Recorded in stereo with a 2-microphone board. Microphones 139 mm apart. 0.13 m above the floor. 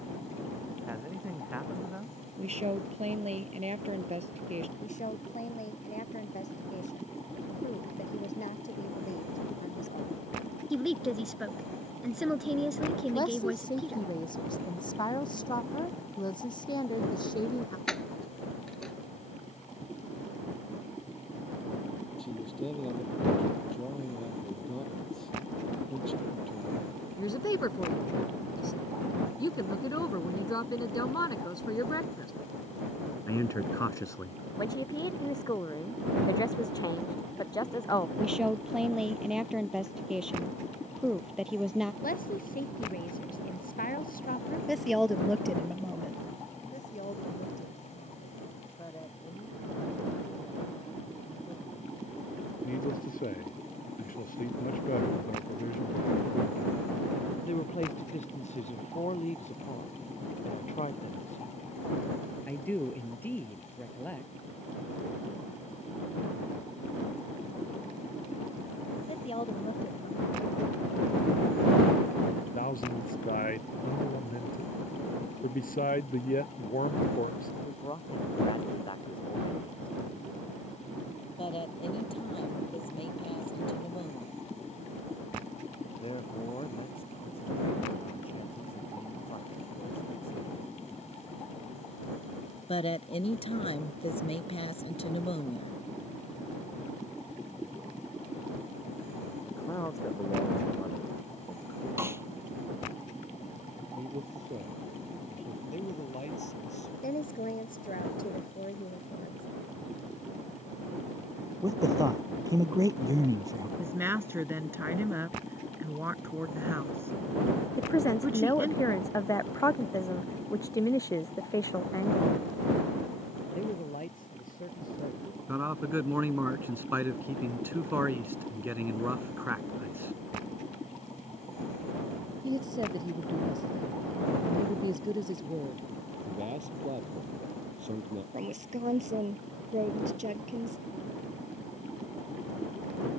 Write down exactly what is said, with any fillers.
Has anything happened to them? We showed plainly, and after investigation, We showed plainly, and after investigation, proved that he was not to be believed on his own. He leaped as he spoke, and simultaneously came the gay voice of Peter. Leslie safety razors and spiral stopper, Leslie Standard is shaving out. She was standing on the porch, drawing out the gauntlets. He turned to her. Here's a paper for you, he said. You can look it over when you drop in at Delmonico's for your breakfast. I entered cautiously. When she appeared in the schoolroom, her dress was changed, but just as old. We showed plainly, and after investigation, proved that he was not. Leslie's safety razors and spiral stopper. Bessie Alden looked at him a moment. Bessie Alden looked at him. But at any time. Needless to say, I shall sleep much better with our provision for the winter. They were placed at distances of four leagues apart, but I tried them. I do indeed recollect. Bessie Alden looked at him. Thousands died unlamented, for beside the yet warm corpse was rocking rapidly back to the old. But at any time this may pass into the moon. Therefore, let's consider the chances of being frightened or But at any time this may pass into pneumonia. Clouds that belong to money. Needless to say, they were the lights. Then his glance dropped to the four uniforms. With the thought came a great yearning for him. His master then tied him up and walked toward the house. It presents which no appearance of that prognatism which diminishes the facial angle. They were the lights of a certain sort. Got off a good morning march in spite of keeping too far east and getting in rough, cracked ice. He had said that he would do this thing, and he would be as good as his word. A vast platform sunk from Wisconsin, Rodent Judkins.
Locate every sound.
0.9 s a man speaking: 15° right (ahead or behind); by 2.2 s 5° right (ahead or behind)
2.4 s a woman speaking: 50° right (ahead or behind)
4.8 s a woman speaking: 60° left (ahead or behind)
10.7 s a woman speaking: 5° right (ahead or behind)
13.1 s a woman speaking: 35° left (ahead or behind)
17.9 s keys jangling: 5° left (ahead or behind)
22.2 s a man speaking: 5° left (ahead or behind)
27.2 s a woman speaking: 30° left (ahead or behind)
33.3 s a man speaking: 25° left (ahead or behind)
34.6 s a woman speaking: 30° left (ahead or behind)
38.2 s a woman speaking: 5° right (ahead or behind)
42.0 s a woman speaking: 85° left
44.7 s a woman speaking: centre (ahead or behind)
46.7 s a woman speaking: 60° left (ahead or behind)
48.8 s a woman speaking: 25° left (ahead or behind)
52.6 s a man speaking: 75° left (ahead or behind)
57.4 s a woman speaking: 55° left (ahead or behind)
62.5 s a man speaking: 10° left (ahead or behind)
69.1 s a woman speaking: 45° left (ahead or behind)
72.5 s a man speaking: 80° left
77.6 s a man speaking: 40° left (ahead or behind)
81.4 s a woman speaking: 40° left (ahead or behind)
86.0 s a man speaking: 40° left (ahead or behind)
92.7 s a woman speaking: 45° left (ahead or behind)
99.4 s a man speaking: 20° left (ahead or behind)
102.0 s a snare drum: 20° right (ahead or behind)
103.9 s a man speaking: 60° right (ahead or behind)
105.7 s a man speaking: 55° left (ahead or behind)
107.0 s a woman speaking: 75° left (ahead or behind)
111.6 s a man speaking: 25° right (ahead or behind)
113.8 s a woman speaking: 15° right (ahead or behind)
117.8 s a woman speaking: 25° left (ahead or behind)
123.5 s a man speaking: 75° left (ahead or behind)
125.5 s a man speaking: 15° right (ahead or behind)
132.4 s a woman speaking: 30° right (ahead or behind)
136.2 s a man speaking: 60° right (ahead or behind)
138.3 s a woman speaking: 60° right (ahead or behind)